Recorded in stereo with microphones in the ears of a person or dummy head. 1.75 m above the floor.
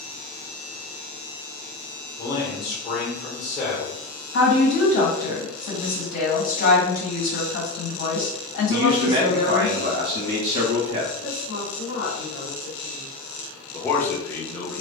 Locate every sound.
2.2 s a man speaking: 30° left (ahead or behind), 1.0 m
4.3 s a woman speaking: 80° left, 1.3 m
8.7 s a man speaking: 35° right (ahead or behind), 0.6 m
11.2 s a woman speaking: 80° left, 1.3 m
13.7 s a man speaking: 15° left (ahead or behind), 0.6 m